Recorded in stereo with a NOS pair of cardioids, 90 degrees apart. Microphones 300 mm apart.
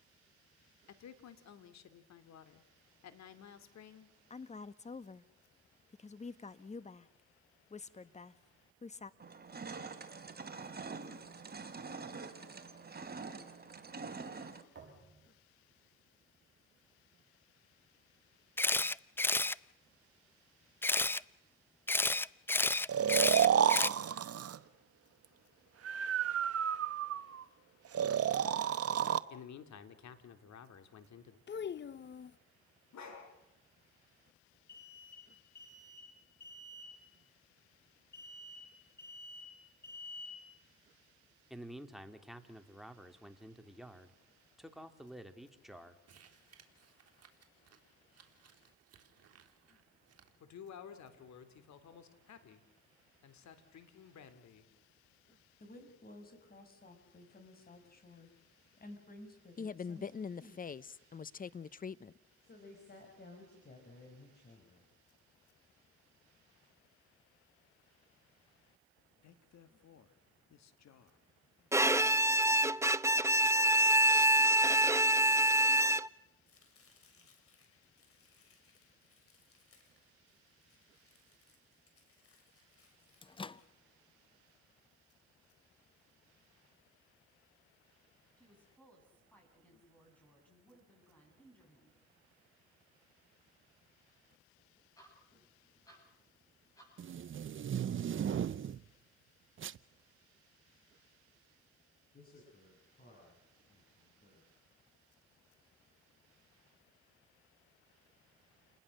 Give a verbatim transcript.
At Three Points only should we find water. At Nine Mile Spring... I'm glad it's over, because we've got you back, whispered Beth, who sat... In the meantime, the captain of the robbers went into the... In the meantime, the captain of the robbers went into the yard, took off the lid of each jar. For two hours afterwards, he felt almost happy, and sat drinking brandy. The wind blows across softly from the south shore, and brings with it... He had been bitten in the face and was taking the treatment. So they sat down together in the chamber. Take therefore this jar.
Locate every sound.
0.9 s a woman speaking: 60° left, 3 m
4.3 s a woman speaking: 20° left, 1.3 m
9.2 s crushing: 35° right, 2.5 m
14.7 s a thud: 35° right, 7.5 m
18.6 s a camera shutter: 10° left, 0.5 m
22.9 s snoring: 50° right, 1.0 m
29.3 s a man speaking: 65° left, 3 m
31.5 s a child speaking: 35° left, 0.9 m
32.9 s a dog barking: 65° left, 7 m
34.7 s an alarm: 30° left, 10 m
41.5 s a man speaking: straight ahead, 2.5 m
46.1 s crumpling: 55° right, 3.5 m
50.4 s a man speaking: 65° left, 3.5 m
55.6 s a woman speaking: 30° left, 6.5 m
59.6 s a woman speaking: 30° left, 0.9 m
62.4 s a woman speaking: 35° left, 6.5 m
69.2 s a man speaking: 65° left, 2.5 m
71.7 s a violin: 10° right, 0.7 m
76.5 s chopping: 50° left, 7 m
83.2 s a microwave: 15° left, 0.8 m
88.4 s a woman speaking: 5° left, 8 m
95.0 s ticking: 10° left, 9.5 m
97.0 s tape being pulled: 45° right, 0.6 m
102.1 s a man speaking: 30° left, 10 m